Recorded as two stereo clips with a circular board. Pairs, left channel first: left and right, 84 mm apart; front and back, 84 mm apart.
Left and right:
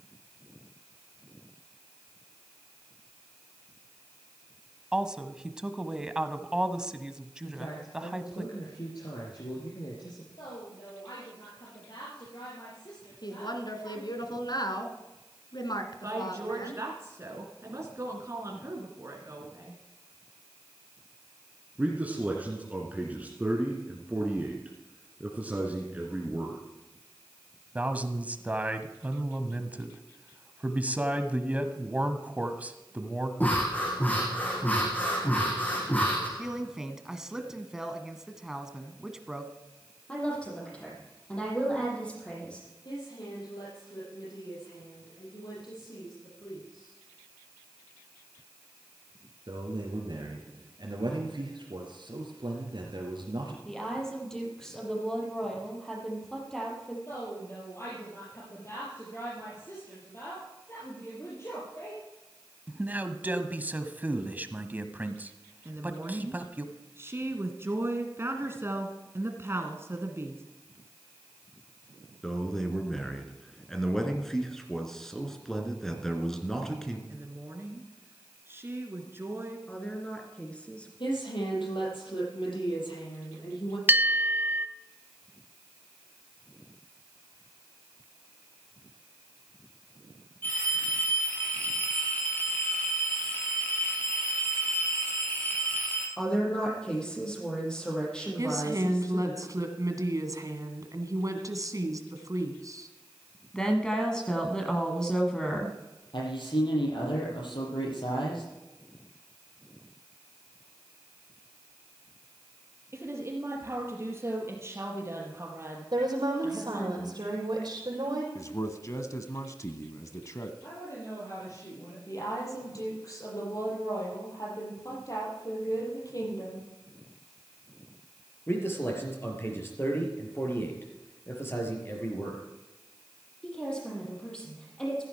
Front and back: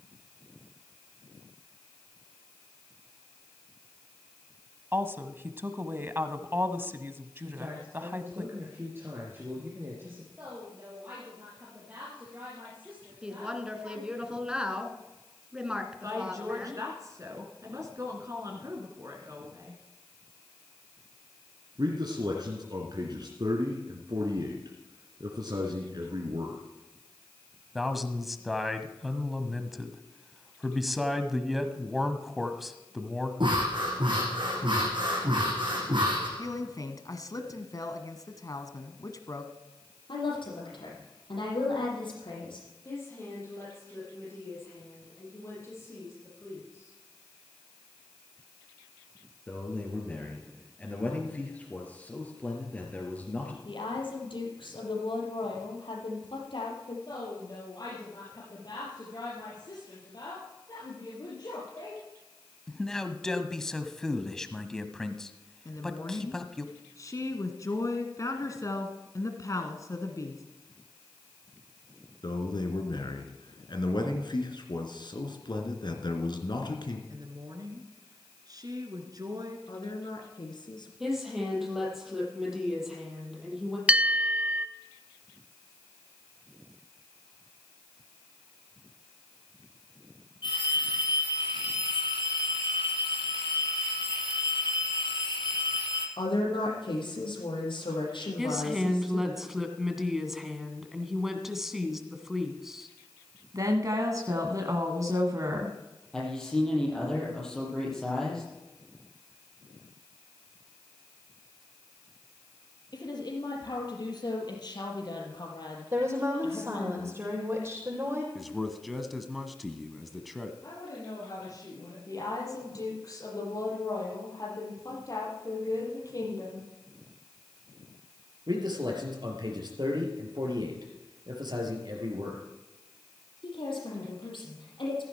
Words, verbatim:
Also, he took away out of all the cities of In Judah fact, the high I've place. spoken a few times. You will even anticipate. Oh, no, I did not come to Bath to drive my sister to She's battle. wonderfully beautiful now, remarked the By George, frogman. that's so. I must go and call on her before I go away. Read the selections on pages thirty and forty-eight, emphasizing every word. Thousands died unlamented, for beside the yet warm corpse, the more... Feeling faint, I slipped and fell against the talisman, which broke. I love to look at her, and I will add his praise. His hand lets slip Medea's hand, and he went to seize the fruits. So they were married, and the wedding feast was so splendid that there was not... The eyes of dukes of the blood royal have been plucked out for... Oh, no, I did not come to Bath to drive my sister to Bath. That would be a good joke, eh? Now don't be so foolish, my dear prince, but morning, keep up your... She, with joy, found herself in the palace of the beast. So they were married, and the wedding feast was so splendid that there was not a king... In the morning, she, with joy... Are there not cases? His hand let slip Medea's hand, and he went... Are there not cases where insurrection His rises? His hand let slip Medea's hand, and he went to seize the fleece. Then Giles felt that all was over. Have you seen any other of so great size? If it is in my power to do so, it shall be done, comrade. There is a moment's silence during which the noise is worth just as much to you as the treasure. I wouldn't know how to shoot one. The eyes of dukes of the blood royal have been plucked out for the good of the kingdom. Read the selections on pages thirty and forty-eight, emphasizing every word. He cares for another person, and it's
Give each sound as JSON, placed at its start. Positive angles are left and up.
{"t": 4.9, "sound": "a woman speaking", "azimuth_deg": -160, "distance_m": 1.1}
{"t": 7.5, "sound": "a man speaking", "azimuth_deg": 120, "distance_m": 3.5}
{"t": 10.4, "sound": "a woman speaking", "azimuth_deg": 115, "distance_m": 5.5}
{"t": 13.2, "sound": "a woman speaking", "azimuth_deg": 100, "distance_m": 2.0}
{"t": 16.0, "sound": "a woman speaking", "azimuth_deg": -135, "distance_m": 2.5}
{"t": 21.8, "sound": "a man speaking", "azimuth_deg": -160, "distance_m": 2.5}
{"t": 27.8, "sound": "a man speaking", "azimuth_deg": -95, "distance_m": 1.3}
{"t": 33.4, "sound": "breathing", "azimuth_deg": 160, "distance_m": 5.5}
{"t": 36.4, "sound": "a man speaking", "azimuth_deg": -10, "distance_m": 1.4}
{"t": 40.1, "sound": "a woman speaking", "azimuth_deg": 15, "distance_m": 8.5}
{"t": 42.9, "sound": "a woman speaking", "azimuth_deg": 60, "distance_m": 7.5}
{"t": 49.5, "sound": "a man speaking", "azimuth_deg": -70, "distance_m": 3.0}
{"t": 53.6, "sound": "a woman speaking", "azimuth_deg": 10, "distance_m": 5.5}
{"t": 57.1, "sound": "a woman speaking", "azimuth_deg": 35, "distance_m": 5.0}
{"t": 62.7, "sound": "a man speaking", "azimuth_deg": -75, "distance_m": 1.2}
{"t": 65.7, "sound": "a woman speaking", "azimuth_deg": -40, "distance_m": 1.7}
{"t": 72.2, "sound": "a man speaking", "azimuth_deg": 5, "distance_m": 3.0}
{"t": 77.1, "sound": "a woman speaking", "azimuth_deg": -145, "distance_m": 3.0}
{"t": 79.7, "sound": "a woman speaking", "azimuth_deg": 15, "distance_m": 2.5}
{"t": 81.0, "sound": "a woman speaking", "azimuth_deg": 95, "distance_m": 6.0}
{"t": 83.9, "sound": "a bell", "azimuth_deg": -125, "distance_m": 0.7}
{"t": 90.4, "sound": "a phone ringing", "azimuth_deg": 25, "distance_m": 4.0}
{"t": 96.2, "sound": "a woman speaking", "azimuth_deg": 10, "distance_m": 7.0}
{"t": 98.4, "sound": "a woman speaking", "azimuth_deg": -95, "distance_m": 2.0}
{"t": 103.5, "sound": "a woman speaking", "azimuth_deg": 170, "distance_m": 1.7}
{"t": 106.1, "sound": "a man speaking", "azimuth_deg": 85, "distance_m": 7.0}
{"t": 112.9, "sound": "a woman speaking", "azimuth_deg": -30, "distance_m": 4.5}
{"t": 115.9, "sound": "a woman speaking", "azimuth_deg": -115, "distance_m": 6.0}
{"t": 118.3, "sound": "a man speaking", "azimuth_deg": 90, "distance_m": 1.2}
{"t": 120.6, "sound": "a woman speaking", "azimuth_deg": 45, "distance_m": 6.0}
{"t": 122.1, "sound": "a woman speaking", "azimuth_deg": 45, "distance_m": 7.5}
{"t": 128.5, "sound": "a man speaking", "azimuth_deg": 150, "distance_m": 4.5}
{"t": 133.4, "sound": "a woman speaking", "azimuth_deg": 10, "distance_m": 6.5}